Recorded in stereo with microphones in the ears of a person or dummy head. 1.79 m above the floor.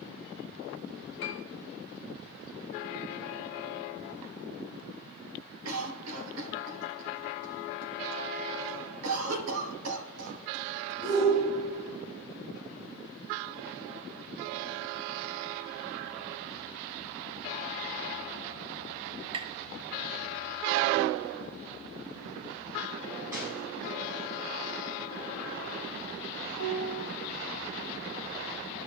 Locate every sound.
1.2 s a piano: 60° left (ahead or behind), 1.4 m
5.7 s a cough: 85° right, 1.2 m
11.0 s a shout: 25° left (ahead or behind), 3 m
19.3 s tapping: 30° right (ahead or behind), 0.6 m
23.3 s a gunshot: 10° right (ahead or behind), 4 m
26.6 s a piano: 45° right (ahead or behind), 2 m